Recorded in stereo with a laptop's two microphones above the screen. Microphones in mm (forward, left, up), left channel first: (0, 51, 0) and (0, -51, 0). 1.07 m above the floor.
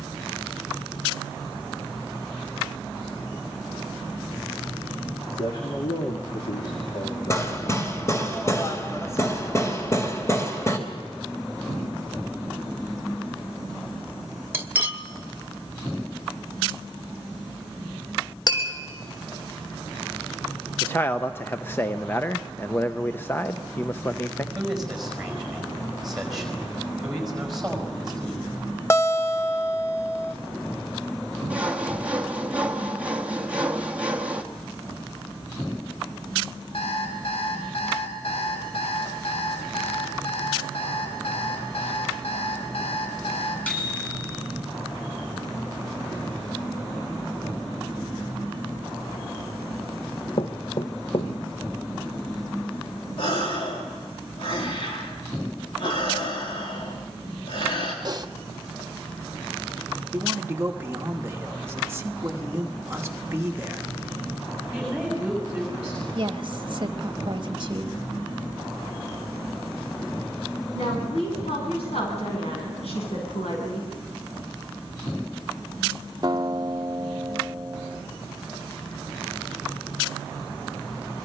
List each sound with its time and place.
5.3 s a man speaking: 60° left (ahead or behind), 2.5 m
7.3 s hammering: 30° left (ahead or behind), 3 m
14.5 s cutlery clinking: 20° right (ahead or behind), 1.2 m
18.5 s tapping: 45° left (ahead or behind), 4.5 m
20.8 s a man speaking: 20° left (ahead or behind), 0.7 m
24.6 s a man speaking: 5° right (ahead or behind), 4.5 m
28.9 s a guitar: 25° left (ahead or behind), 0.8 m
31.5 s sawing: 15° right (ahead or behind), 0.9 m
36.7 s an alarm clock: 70° left (ahead or behind), 4 m
43.7 s a microwave: 15° left (ahead or behind), 8 m
50.4 s knocking: 60° left (ahead or behind), 0.6 m
53.2 s a gasp: 55° left (ahead or behind), 3 m
58.0 s typing on a keyboard: 40° right (ahead or behind), 0.6 m
60.1 s a man speaking: 25° right (ahead or behind), 1.2 m
64.7 s a woman speaking: 5° right (ahead or behind), 8 m
66.2 s a woman speaking: 50° right (ahead or behind), 1.1 m
70.7 s a woman speaking: 80° left, 9 m
76.2 s a guitar: 40° right (ahead or behind), 0.8 m